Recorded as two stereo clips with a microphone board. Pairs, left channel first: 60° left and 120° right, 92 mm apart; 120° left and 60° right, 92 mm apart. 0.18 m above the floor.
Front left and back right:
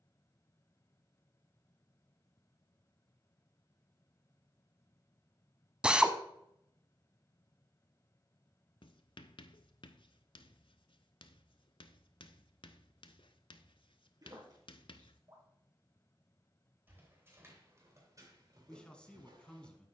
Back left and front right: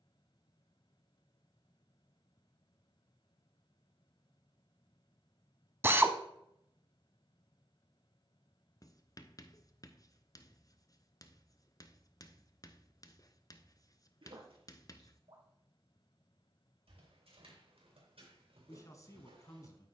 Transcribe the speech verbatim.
We shall see what comes of it.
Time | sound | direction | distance
5.8 | a drill | 55° right | 0.6 m
8.8 | writing | 75° left | 0.6 m
14.2 | a splash | 75° right | 2.5 m
16.9 | footsteps | 50° right | 4 m
18.7 | a man speaking | 135° left | 1.3 m